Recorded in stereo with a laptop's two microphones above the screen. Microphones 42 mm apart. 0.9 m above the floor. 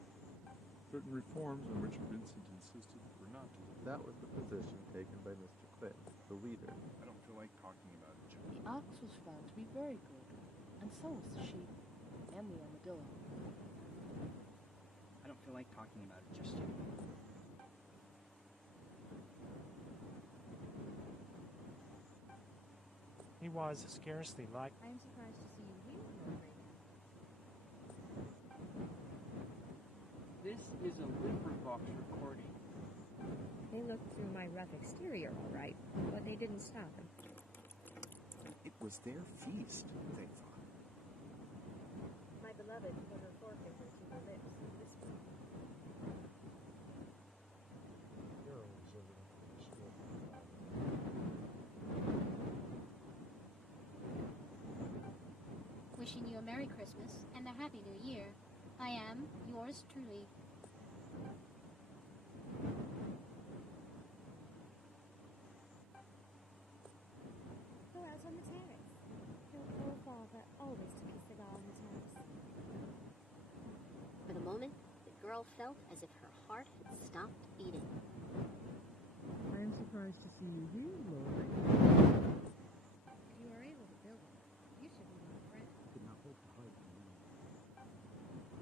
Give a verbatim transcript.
Certain reforms on which Vincent insisted were not delivered. That was the position taken by Mister Quick, the leader. I don't feel like talking about it, Jim. The ox was found to be very good, and so was the sheep, and the armadillo. I don't feel like talking about it just yet. He was scarcely like... I am surprised to see you here, Lord Raven. This is a LibriVox recording. They looked through my rough exterior, all right, but they didn't stop him. It was their feast, they thought. My beloved put her forefinger to her lips and whispered. You're observing the school. Wishing you a Merry Christmas and a Happy New Year. I am yours truly. Go out on the terrace. Your poor father always took a cigar on the terrace. For the moment, the girl felt as if her heart had stopped beating. I am surprised to see you here, Lord. If you are able to build it, you should be my friend. I could not hope to hide from you.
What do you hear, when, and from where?
0.9 s a man speaking: 35° left (ahead or behind); by 3.7 s 35° right (ahead or behind)
3.8 s a man speaking: 50° right (ahead or behind)
7.0 s a man speaking: 65° right (ahead or behind)
8.5 s a woman speaking: 10° right (ahead or behind)
15.2 s a man speaking: 20° left (ahead or behind)
23.4 s a man speaking: 10° right (ahead or behind)
24.8 s a woman speaking: 55° left (ahead or behind)
30.4 s a man speaking: 45° left (ahead or behind)
33.7 s a woman speaking: 65° left (ahead or behind)
37.2 s dripping: 60° left (ahead or behind)
38.6 s a woman speaking: 75° right (ahead or behind)
42.4 s a woman speaking: 75° left (ahead or behind)
48.4 s a man speaking: 25° right (ahead or behind)
56.0 s a woman speaking: 20° left (ahead or behind)
67.9 s a woman speaking: 80° left
74.3 s a woman speaking: 30° left (ahead or behind)
79.5 s a woman speaking: 85° left
83.3 s a woman speaking: 10° left (ahead or behind)
85.8 s a man speaking: 70° right (ahead or behind)